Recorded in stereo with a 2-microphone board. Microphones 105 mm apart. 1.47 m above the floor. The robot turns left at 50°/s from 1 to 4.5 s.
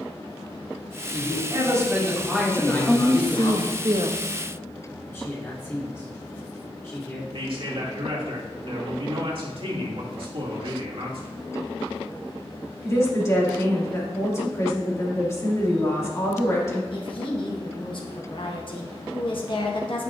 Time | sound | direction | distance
1.1 | a man speaking | 120° right | 2.5 m
2.5 | a woman speaking | 20° left | 0.6 m
5.1 | a man speaking | 25° left (ahead or behind) | 3 m
7.3 | a man speaking | 60° right (ahead or behind) | 2 m
12.8 | a woman speaking | 30° left (ahead or behind) | 2 m
16.9 | a woman speaking | 50° left (ahead or behind) | 1.3 m